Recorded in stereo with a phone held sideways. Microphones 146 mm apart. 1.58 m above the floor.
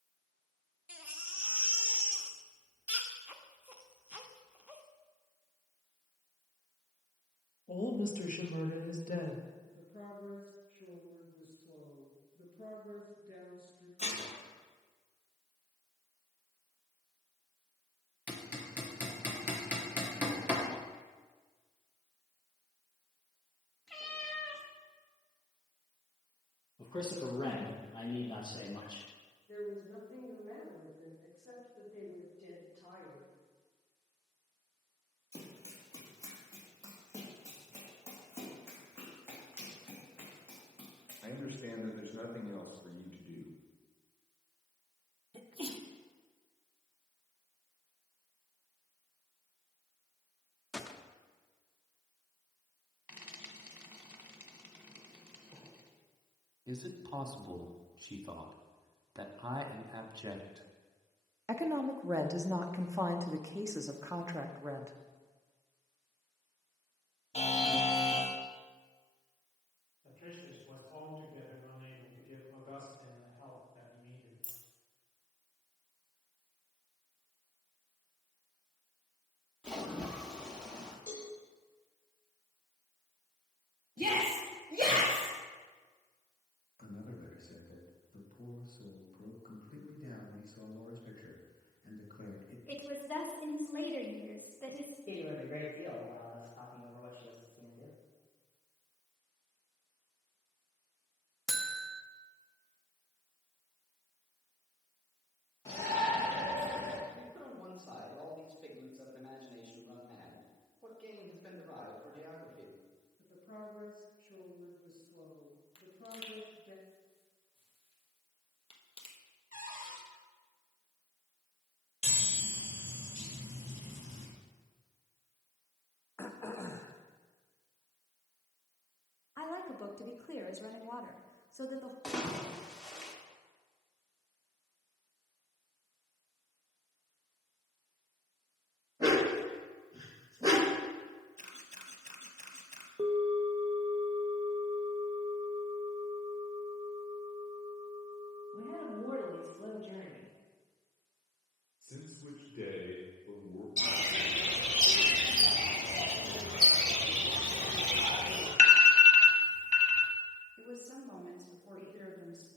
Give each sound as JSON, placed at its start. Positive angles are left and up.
{"t": 0.9, "sound": "a baby crying", "side_deg": -10, "distance_m": 0.6}
{"t": 7.7, "sound": "a woman speaking", "side_deg": 60, "distance_m": 0.9}
{"t": 9.6, "sound": "a woman speaking", "side_deg": 80, "distance_m": 2.5}
{"t": 14.0, "sound": "dishes clattering", "side_deg": 50, "distance_m": 1.0}
{"t": 18.3, "sound": "hammering", "side_deg": -10, "distance_m": 1.2}
{"t": 23.9, "sound": "a cat meowing", "side_deg": 5, "distance_m": 1.1}
{"t": 26.8, "sound": "a man speaking", "side_deg": 30, "distance_m": 1.2}
{"t": 29.5, "sound": "a woman speaking", "side_deg": 15, "distance_m": 3.5}
{"t": 35.3, "sound": "running footsteps", "side_deg": 25, "distance_m": 1.9}
{"t": 41.2, "sound": "a man speaking", "side_deg": 15, "distance_m": 1.3}
{"t": 45.3, "sound": "a sneeze", "side_deg": -40, "distance_m": 0.8}
{"t": 50.7, "sound": "a gunshot", "side_deg": 5, "distance_m": 0.5}
{"t": 53.1, "sound": "frying", "side_deg": -15, "distance_m": 1.0}
{"t": 56.7, "sound": "a man speaking", "side_deg": -30, "distance_m": 0.7}
{"t": 61.5, "sound": "a woman speaking", "side_deg": -20, "distance_m": 0.5}
{"t": 67.3, "sound": "a buzzer", "side_deg": 50, "distance_m": 0.9}
{"t": 70.0, "sound": "a man speaking", "side_deg": 60, "distance_m": 2.5}
{"t": 74.4, "sound": "a dropped coin", "side_deg": 0, "distance_m": 1.7}
{"t": 79.6, "sound": "a splash", "side_deg": -5, "distance_m": 1.0}
{"t": 81.1, "sound": "a cowbell", "side_deg": 60, "distance_m": 2.5}
{"t": 84.0, "sound": "a shout", "side_deg": -55, "distance_m": 1.1}
{"t": 86.8, "sound": "a man speaking", "side_deg": 85, "distance_m": 1.5}
{"t": 92.7, "sound": "a woman speaking", "side_deg": 10, "distance_m": 1.2}
{"t": 95.1, "sound": "a man speaking", "side_deg": 65, "distance_m": 1.7}
{"t": 101.5, "sound": "a buzzer", "side_deg": 0, "distance_m": 0.6}
{"t": 105.7, "sound": "a shout", "side_deg": 20, "distance_m": 2.0}
{"t": 107.1, "sound": "a man speaking", "side_deg": 10, "distance_m": 3.0}
{"t": 113.2, "sound": "a woman speaking", "side_deg": 75, "distance_m": 2.0}
{"t": 115.8, "sound": "a pop", "side_deg": 40, "distance_m": 0.9}
{"t": 119.5, "sound": "a cupboard door", "side_deg": 65, "distance_m": 1.5}
{"t": 122.0, "sound": "a chime", "side_deg": 50, "distance_m": 3.0}
{"t": 126.2, "sound": "throat clearing", "side_deg": 15, "distance_m": 0.5}
{"t": 129.4, "sound": "a woman speaking", "side_deg": 20, "distance_m": 0.7}
{"t": 132.0, "sound": "a splash", "side_deg": 5, "distance_m": 1.4}
{"t": 139.0, "sound": "a dog barking", "side_deg": -25, "distance_m": 1.0}
{"t": 141.4, "sound": "a camera shutter", "side_deg": -55, "distance_m": 0.7}
{"t": 143.0, "sound": "a bell", "side_deg": -45, "distance_m": 0.5}
{"t": 148.5, "sound": "a woman speaking", "side_deg": 50, "distance_m": 1.1}
{"t": 151.8, "sound": "a man speaking", "side_deg": 70, "distance_m": 0.9}
{"t": 153.8, "sound": "a bird", "side_deg": 55, "distance_m": 2.5}
{"t": 158.6, "sound": "an alarm", "side_deg": -50, "distance_m": 1.0}
{"t": 160.6, "sound": "a woman speaking", "side_deg": -35, "distance_m": 2.5}